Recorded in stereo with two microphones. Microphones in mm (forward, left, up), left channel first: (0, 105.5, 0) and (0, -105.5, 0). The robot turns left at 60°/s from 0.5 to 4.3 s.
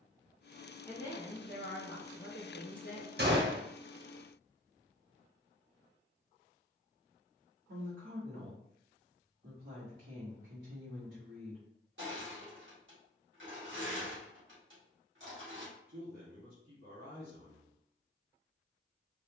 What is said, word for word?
And then there are lots of other things that "From the cardinal," replied the king, continuing to read. "Till then we must keep our eyes on him."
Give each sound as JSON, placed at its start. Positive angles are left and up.
{"t": 0.9, "sound": "a woman speaking", "azimuth_deg": 165, "distance_m": 1.2}
{"t": 3.2, "sound": "a gunshot", "side_deg": -50, "distance_m": 1.1}
{"t": 7.7, "sound": "a woman speaking", "side_deg": -75, "distance_m": 1.9}
{"t": 12.0, "sound": "crushing", "side_deg": -65, "distance_m": 2.0}
{"t": 15.9, "sound": "a man speaking", "side_deg": -70, "distance_m": 1.8}